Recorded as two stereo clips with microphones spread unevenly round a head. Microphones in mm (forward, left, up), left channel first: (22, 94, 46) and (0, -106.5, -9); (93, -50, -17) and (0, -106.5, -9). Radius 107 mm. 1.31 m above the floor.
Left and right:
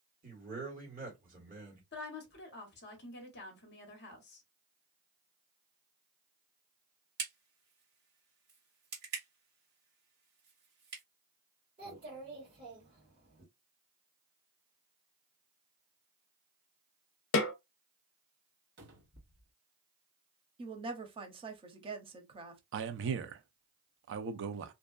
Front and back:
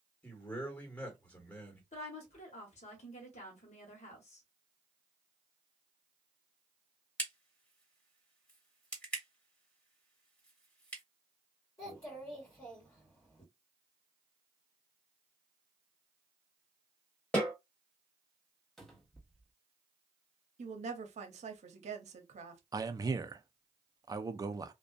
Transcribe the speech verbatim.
He rarely met with a man. But I must put it off till I can get it down from the other house. The dirty thing. He will never find ciphers again, said Kraft. I am here. I will go lap.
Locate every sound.
0.2 s a man speaking: 45° right, 1.5 m
1.9 s a woman speaking: 40° left, 0.9 m
7.2 s a crack: 50° right, 1.8 m
11.8 s a child speaking: 35° right, 1.4 m
17.3 s a snare drum: 115° left, 0.6 m
18.8 s a cupboard door: 55° right, 1.3 m
20.6 s a woman speaking: 150° right, 0.7 m
22.7 s a man speaking: 90° right, 0.5 m